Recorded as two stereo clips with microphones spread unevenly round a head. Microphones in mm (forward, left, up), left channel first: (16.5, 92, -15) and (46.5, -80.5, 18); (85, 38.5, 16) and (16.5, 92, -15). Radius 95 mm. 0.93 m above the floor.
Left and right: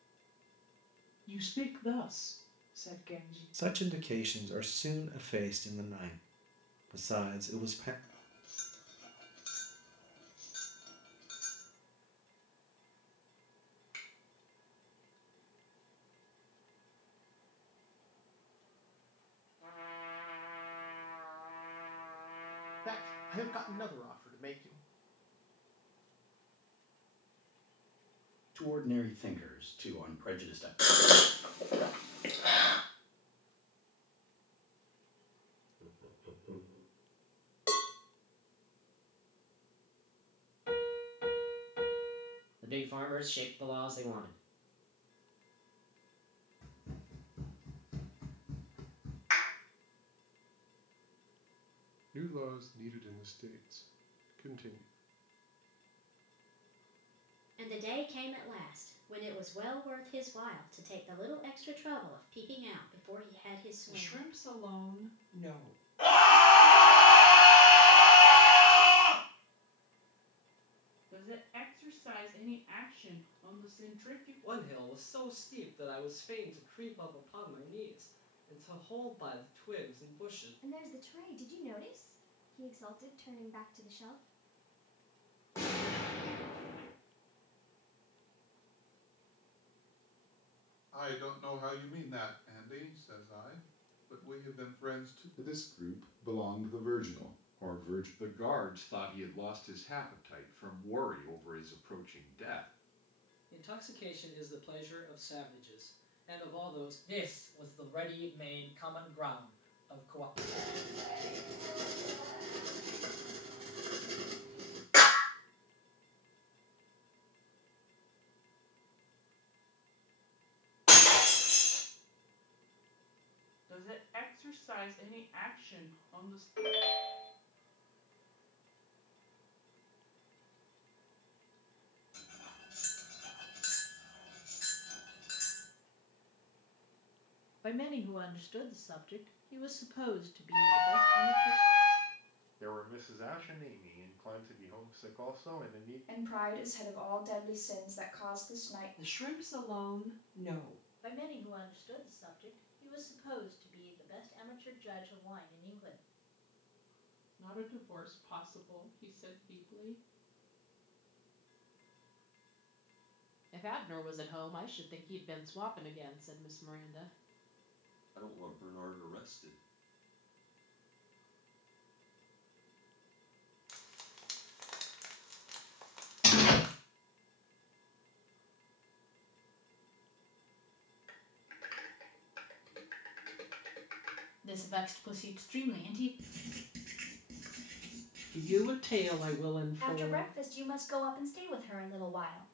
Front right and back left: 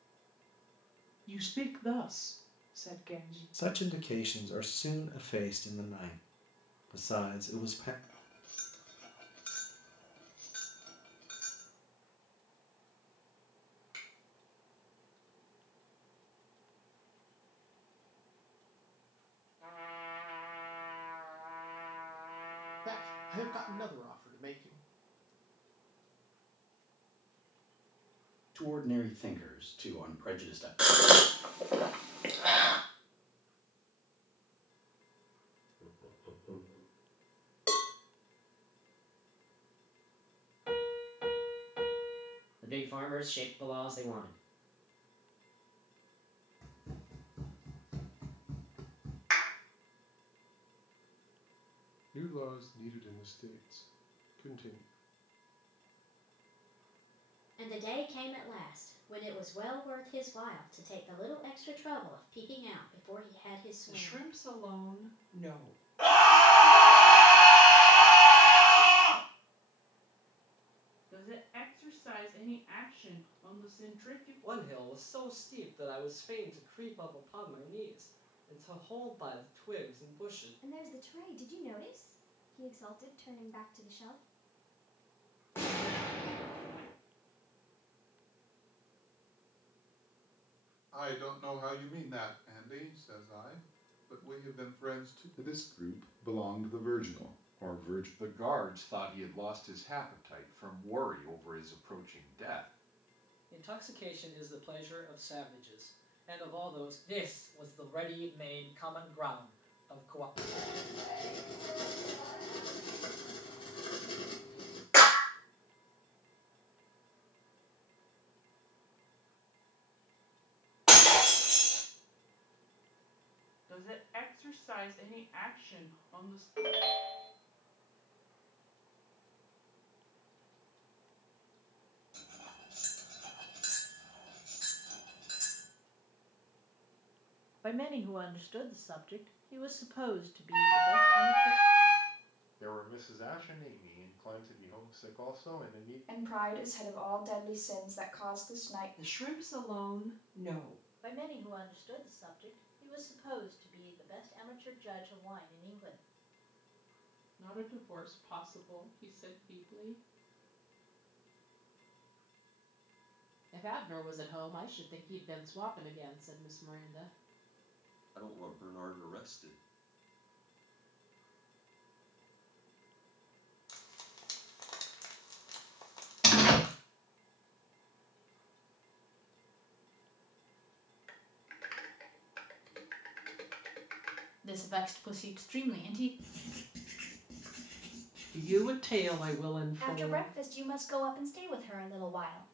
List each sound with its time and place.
1.3 s a woman speaking: 95° left, 0.9 m; by 3.4 s 60° left, 2 m
3.5 s a man speaking: 25° right, 0.6 m
8.0 s cutlery clinking: 40° left, 0.7 m
13.9 s a finger snap: 165° left, 1.1 m
19.6 s a trumpet: 70° left, 1.6 m
22.9 s a man speaking: 175° left, 0.6 m
28.6 s a man speaking: 60° left, 1.9 m
30.8 s a gasp: 60° left, 0.9 m
35.8 s laughter: 120° right, 0.7 m
37.7 s a cowbell: 10° left, 1.0 m
40.7 s a piano: 60° left, 1.7 m
42.6 s a man speaking: 145° right, 0.8 m
46.6 s running footsteps: 40° left, 2.5 m; by 49.2 s 85° left, 1.6 m
49.3 s a clap: 50° left, 1.8 m
52.1 s a man speaking: 45° right, 0.5 m
57.6 s a woman speaking: 65° right, 0.9 m
63.9 s a woman speaking: 45° left, 2 m
66.0 s a scream: 40° left, 2.5 m
71.1 s a woman speaking: 145° right, 0.9 m
74.4 s a man speaking: 115° left, 1.2 m
80.6 s a woman speaking: 30° left, 2 m
85.5 s an explosion: 35° left, 1.2 m
90.9 s a man speaking: 50° left, 2 m
95.4 s a man speaking: 40° left, 1.1 m
98.2 s a man speaking: 100° left, 1.4 m
103.5 s a man speaking: 85° left, 1.2 m
107.1 s a man speaking: 45° left, 2 m
110.4 s writing: 25° right, 0.6 m
114.9 s a clap: 30° left, 2 m
120.9 s breaking glass: 45° left, 1.8 m
123.7 s a woman speaking: 35° left, 1.6 m
126.6 s a ringtone: 70° left, 2 m
132.1 s cutlery clinking: 105° left, 1.3 m
137.6 s a woman speaking: 85° left, 0.7 m
140.5 s a flute: 40° left, 0.5 m
142.6 s a man speaking: 5° left, 1.0 m
146.1 s a woman speaking: 70° left, 1.9 m
149.0 s a woman speaking: 55° left, 1.4 m
151.0 s a woman speaking: 90° left, 1.6 m
157.4 s a woman speaking: 70° left, 1.2 m
163.5 s a woman speaking: straight behind, 0.6 m
168.2 s a man speaking: 55° left, 1.4 m
173.7 s frying: 15° left, 0.8 m
176.2 s a door slam: 55° left, 1.5 m
181.1 s typing on a keyboard: 30° left, 1.0 m
184.4 s a woman speaking: 70° left, 1.4 m
186.2 s writing: 130° right, 0.5 m
188.3 s a woman speaking: 85° left, 1.0 m
189.8 s a woman speaking: 75° left, 2 m